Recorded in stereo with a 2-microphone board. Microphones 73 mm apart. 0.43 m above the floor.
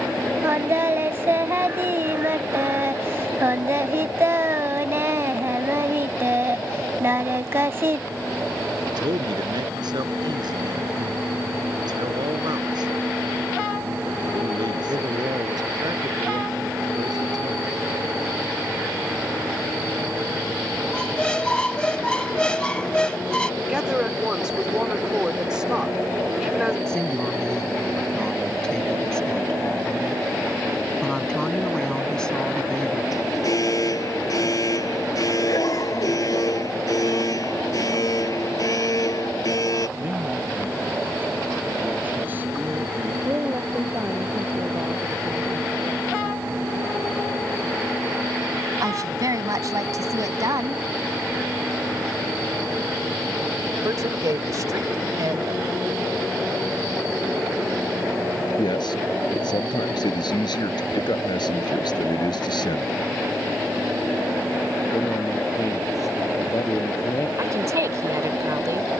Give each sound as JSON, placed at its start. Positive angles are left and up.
{"t": 0.4, "sound": "singing", "side_deg": -35}
{"t": 9.0, "sound": "a man speaking", "side_deg": -75}
{"t": 14.9, "sound": "a man speaking", "side_deg": -65}
{"t": 20.9, "sound": "a squeak", "side_deg": 15}
{"t": 23.6, "sound": "a woman speaking", "side_deg": -10}
{"t": 26.9, "sound": "a woman speaking", "side_deg": 10}
{"t": 33.1, "sound": "an alarm", "side_deg": 55}
{"t": 40.0, "sound": "a man speaking", "side_deg": -25}
{"t": 43.2, "sound": "a woman speaking", "side_deg": -30}
{"t": 48.8, "sound": "a woman speaking", "side_deg": -50}
{"t": 53.8, "sound": "a man speaking", "side_deg": -55}
{"t": 58.6, "sound": "a man speaking", "side_deg": 80}
{"t": 64.9, "sound": "a man speaking", "side_deg": 50}
{"t": 67.4, "sound": "a woman speaking", "side_deg": -45}